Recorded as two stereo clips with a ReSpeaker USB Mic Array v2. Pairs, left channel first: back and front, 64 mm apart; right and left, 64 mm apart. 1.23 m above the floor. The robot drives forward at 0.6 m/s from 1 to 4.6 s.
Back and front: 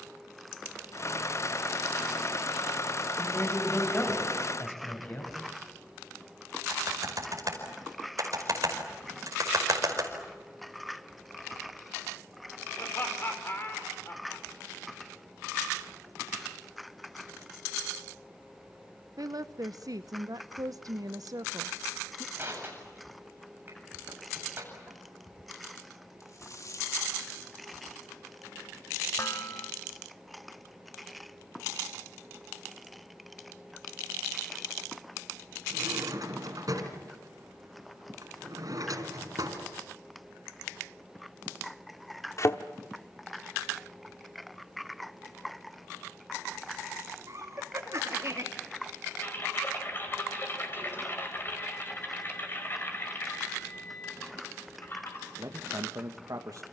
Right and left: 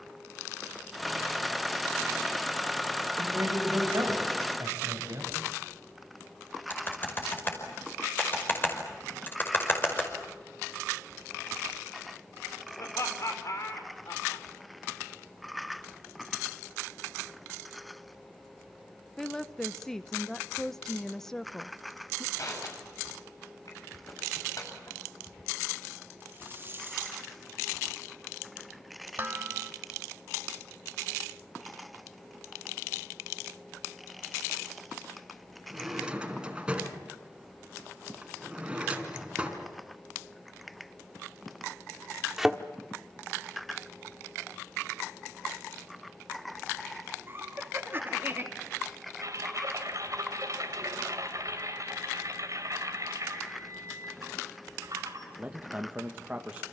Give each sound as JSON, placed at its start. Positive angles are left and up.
{"t": 3.2, "sound": "a man speaking", "azimuth_deg": 120, "distance_m": 8.5}
{"t": 6.7, "sound": "typing on a keyboard", "azimuth_deg": -30, "distance_m": 5.0}
{"t": 12.8, "sound": "laughter", "azimuth_deg": -125, "distance_m": 5.0}
{"t": 19.2, "sound": "a woman speaking", "azimuth_deg": -5, "distance_m": 0.8}
{"t": 22.4, "sound": "crushing", "azimuth_deg": -60, "distance_m": 8.0}
{"t": 26.2, "sound": "a rattle", "azimuth_deg": 145, "distance_m": 3.0}
{"t": 29.2, "sound": "dishes clattering", "azimuth_deg": 145, "distance_m": 1.5}
{"t": 35.7, "sound": "a drawer", "azimuth_deg": 15, "distance_m": 3.5}
{"t": 42.4, "sound": "a thud", "azimuth_deg": 175, "distance_m": 1.1}
{"t": 47.3, "sound": "laughter", "azimuth_deg": 30, "distance_m": 2.5}
{"t": 49.2, "sound": "typing on a keyboard", "azimuth_deg": 125, "distance_m": 4.5}
{"t": 55.4, "sound": "a man speaking", "azimuth_deg": 20, "distance_m": 1.4}